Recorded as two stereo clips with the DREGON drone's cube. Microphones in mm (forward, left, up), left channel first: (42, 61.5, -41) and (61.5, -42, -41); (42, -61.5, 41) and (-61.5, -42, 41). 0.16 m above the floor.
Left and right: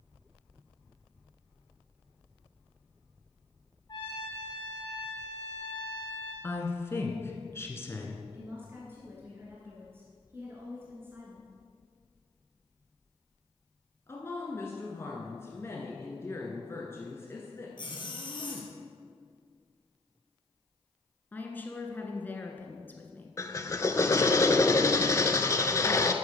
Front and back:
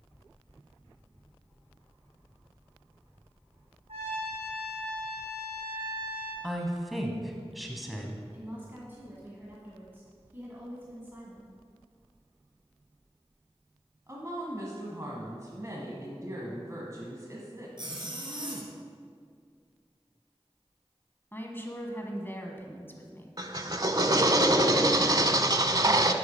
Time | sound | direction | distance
3.9 | a trumpet | 150° left | 3 m
6.4 | a woman speaking | 80° left | 1.2 m
8.3 | a woman speaking | 130° right | 1.8 m
14.1 | a woman speaking | 140° left | 1.3 m
17.8 | a zipper | 135° left | 1.7 m
21.3 | a woman speaking | 40° left | 1.2 m
23.4 | a drill | 140° left | 0.5 m